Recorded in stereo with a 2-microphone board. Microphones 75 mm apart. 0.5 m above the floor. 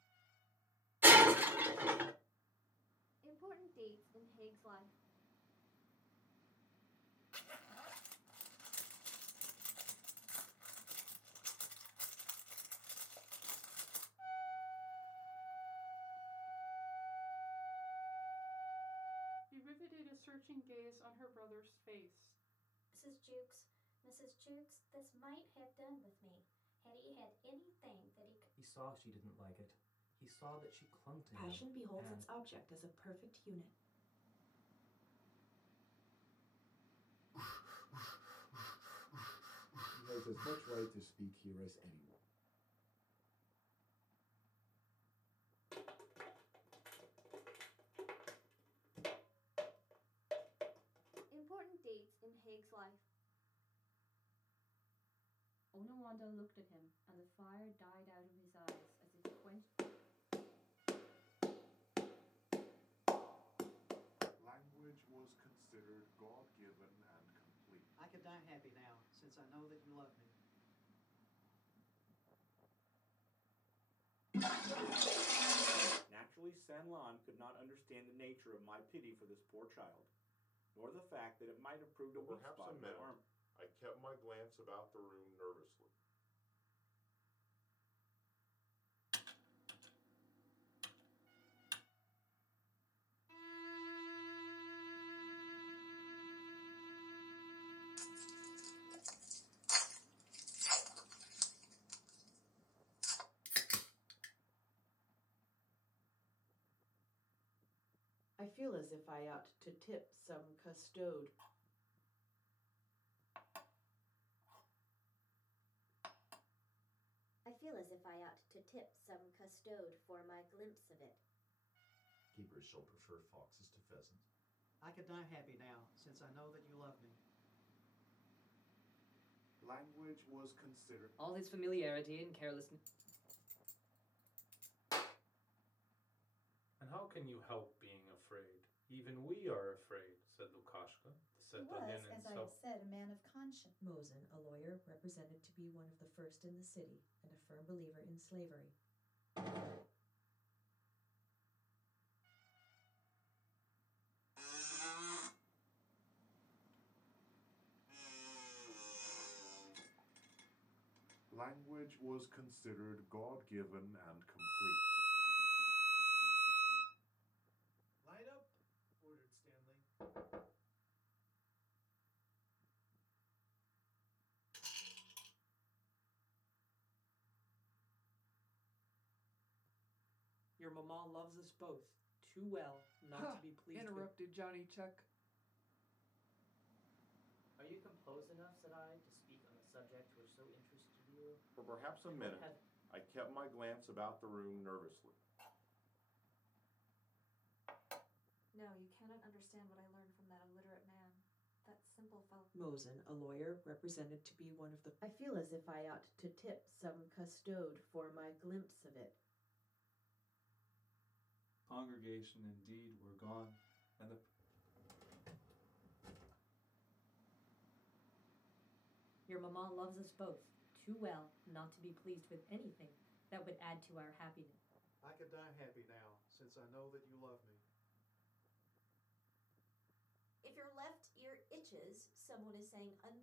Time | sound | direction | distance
1.0 | breaking glass | 25° right (ahead or behind) | 0.6 m
3.2 | a woman speaking | 20° right (ahead or behind) | 0.8 m
7.3 | a zipper | 15° left (ahead or behind) | 0.6 m
14.2 | a trumpet | 40° left (ahead or behind) | 1.7 m
19.5 | a woman speaking | 30° right (ahead or behind) | 1.0 m
22.9 | a woman speaking | 30° left (ahead or behind) | 2 m
28.6 | a man speaking | 40° left (ahead or behind) | 2 m
31.3 | a woman speaking | 20° left (ahead or behind) | 1.7 m
37.3 | breathing | 45° left (ahead or behind) | 2 m
39.9 | a man speaking | 35° left (ahead or behind) | 1.8 m
45.7 | a rattle | 5° left (ahead or behind) | 0.9 m
51.3 | a woman speaking | 40° right (ahead or behind) | 0.8 m
55.7 | a woman speaking | 30° left (ahead or behind) | 0.9 m
58.7 | a clap | 5° left (ahead or behind) | 0.5 m
64.4 | a man speaking | 15° right (ahead or behind) | 1.1 m
68.0 | a man speaking | 10° right (ahead or behind) | 1.7 m
74.3 | a toilet flushing | 30° left (ahead or behind) | 1.0 m
76.1 | a man speaking | 30° right (ahead or behind) | 0.9 m
82.2 | a man speaking | 10° left (ahead or behind) | 1.0 m
89.1 | typing on a keyboard | 65° right (ahead or behind) | 0.6 m
93.3 | a violin | 45° left (ahead or behind) | 1.7 m
98.0 | tearing paper | 5° right (ahead or behind) | 0.7 m
103.5 | a crack | 20° left (ahead or behind) | 0.8 m
108.4 | a woman speaking | 20° left (ahead or behind) | 1.5 m
111.4 | cutlery clinking | 25° right (ahead or behind) | 0.6 m
117.5 | a woman speaking | 50° left (ahead or behind) | 1.0 m
122.3 | a man speaking | 45° right (ahead or behind) | 1.8 m
124.8 | a man speaking | centre (ahead or behind) | 1.2 m
129.6 | a man speaking | 50° right (ahead or behind) | 1.5 m
131.2 | a man speaking | 15° left (ahead or behind) | 0.8 m
132.9 | a clink | 20° left (ahead or behind) | 1.1 m
134.9 | a clap | 55° left (ahead or behind) | 0.8 m
136.8 | a man speaking | 35° left (ahead or behind) | 1.4 m
141.6 | a woman speaking | 50° left (ahead or behind) | 2.0 m
143.8 | a woman speaking | 35° left (ahead or behind) | 1.9 m
149.4 | a gunshot | 90° right | 0.7 m
154.4 | a squeak | 30° right (ahead or behind) | 1.0 m
161.3 | a man speaking | 20° right (ahead or behind) | 0.7 m
164.4 | a violin | 30° right (ahead or behind) | 0.7 m
168.0 | a man speaking | 20° right (ahead or behind) | 1.8 m
170.0 | knocking | 45° left (ahead or behind) | 1.4 m
174.5 | a rattle | 20° left (ahead or behind) | 1.8 m
180.6 | a woman speaking | 5° right (ahead or behind) | 0.8 m
183.1 | a woman speaking | 20° right (ahead or behind) | 0.7 m
187.6 | a man speaking | 20° right (ahead or behind) | 1.3 m
191.6 | a man speaking | 20° right (ahead or behind) | 0.7 m
195.4 | cutlery clinking | 15° left (ahead or behind) | 0.8 m
198.5 | a woman speaking | 30° left (ahead or behind) | 1.6 m
202.5 | a woman speaking | 10° left (ahead or behind) | 0.9 m
205.0 | a woman speaking | 30° right (ahead or behind) | 1.4 m
211.7 | a man speaking | 65° left (ahead or behind) | 1.6 m
214.4 | a cupboard door | 45° right (ahead or behind) | 1.1 m
219.3 | a woman speaking | 20° left (ahead or behind) | 0.8 m
225.0 | a man speaking | 40° left (ahead or behind) | 1.2 m
230.4 | a woman speaking | 40° right (ahead or behind) | 1.2 m